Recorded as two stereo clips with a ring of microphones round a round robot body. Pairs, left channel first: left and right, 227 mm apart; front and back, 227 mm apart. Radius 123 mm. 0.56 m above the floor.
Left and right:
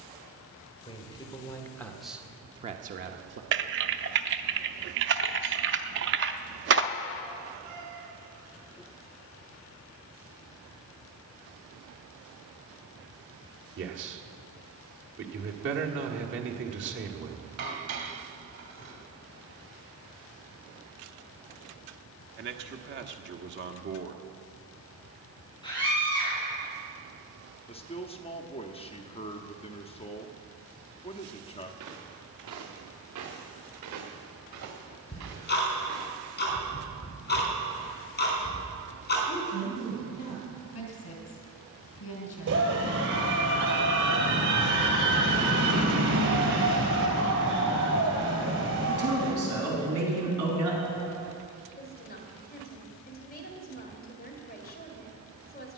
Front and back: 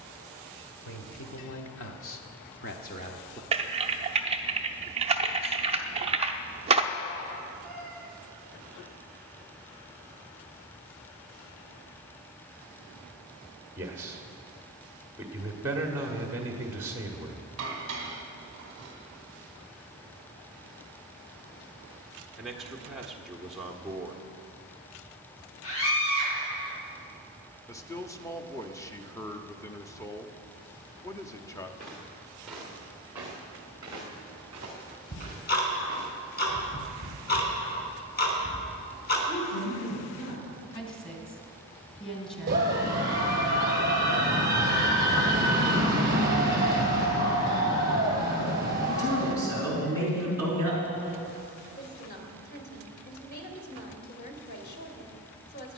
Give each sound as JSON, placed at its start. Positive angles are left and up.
{"t": 0.8, "sound": "a man speaking", "azimuth_deg": 25, "distance_m": 1.7}
{"t": 3.5, "sound": "typing on a keyboard", "azimuth_deg": -120, "distance_m": 0.5}
{"t": 7.6, "sound": "a cat meowing", "azimuth_deg": -100, "distance_m": 4.0}
{"t": 13.8, "sound": "a man speaking", "azimuth_deg": -105, "distance_m": 1.5}
{"t": 17.6, "sound": "dishes clattering", "azimuth_deg": -115, "distance_m": 2.5}
{"t": 22.4, "sound": "a man speaking", "azimuth_deg": -90, "distance_m": 1.2}
{"t": 25.6, "sound": "a scream", "azimuth_deg": 20, "distance_m": 6.0}
{"t": 27.7, "sound": "a man speaking", "azimuth_deg": 60, "distance_m": 0.9}
{"t": 31.8, "sound": "footsteps", "azimuth_deg": -85, "distance_m": 3.0}
{"t": 35.1, "sound": "ticking", "azimuth_deg": 45, "distance_m": 4.0}
{"t": 39.3, "sound": "a woman speaking", "azimuth_deg": 25, "distance_m": 6.5}
{"t": 40.7, "sound": "a woman speaking", "azimuth_deg": 70, "distance_m": 3.0}
{"t": 42.5, "sound": "a scream", "azimuth_deg": -125, "distance_m": 3.0}
{"t": 48.9, "sound": "a man speaking", "azimuth_deg": -80, "distance_m": 4.5}
{"t": 51.8, "sound": "a woman speaking", "azimuth_deg": 45, "distance_m": 2.0}